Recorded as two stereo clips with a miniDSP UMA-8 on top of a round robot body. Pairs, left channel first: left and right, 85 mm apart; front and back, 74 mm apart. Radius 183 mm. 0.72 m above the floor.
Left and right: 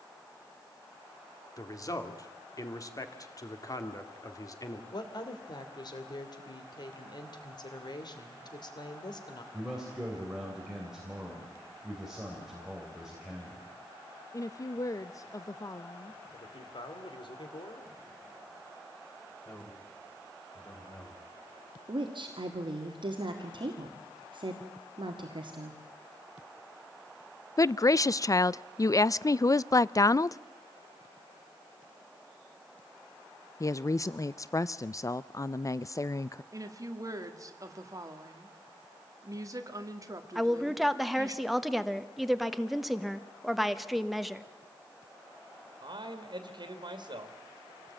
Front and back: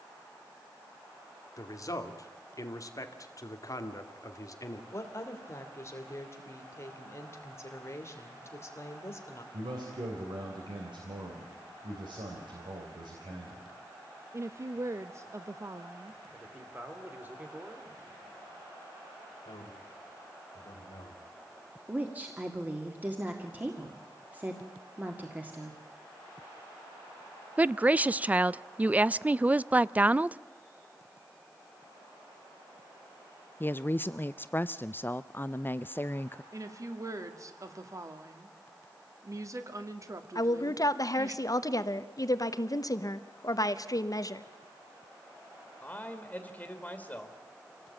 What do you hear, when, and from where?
1.6 s a man speaking: 40° left, 2 m
4.9 s a woman speaking: 55° left, 2.5 m
9.5 s a man speaking: 175° right, 3.5 m
14.3 s a woman speaking: 135° left, 0.8 m
16.3 s a man speaking: 115° left, 3 m
19.4 s a man speaking: 25° left, 3.5 m
21.9 s a woman speaking: 115° right, 2.0 m
27.6 s a woman speaking: 120° left, 0.5 m
33.6 s a woman speaking: 50° left, 0.6 m
36.5 s a woman speaking: 140° right, 2 m
40.4 s a woman speaking: straight ahead, 1.4 m
45.8 s a man speaking: 70° right, 2 m